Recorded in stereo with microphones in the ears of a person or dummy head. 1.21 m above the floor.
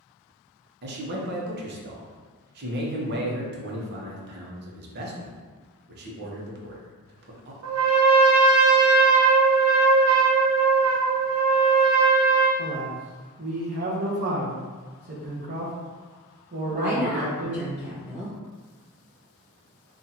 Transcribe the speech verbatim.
As she went by a butcher's stall, she made him weigh her twenty-five pounds of his best meat, which she ordered the porter to put up. Alas, we have no file, said Pencroft. Or why not? returned Captain.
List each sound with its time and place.
0.8 s a man speaking: 55° right (ahead or behind), 0.8 m
7.6 s a trumpet: 75° right (ahead or behind), 0.6 m
12.6 s a man speaking: 45° right (ahead or behind), 0.8 m
16.7 s a woman speaking: 5° right (ahead or behind), 1.5 m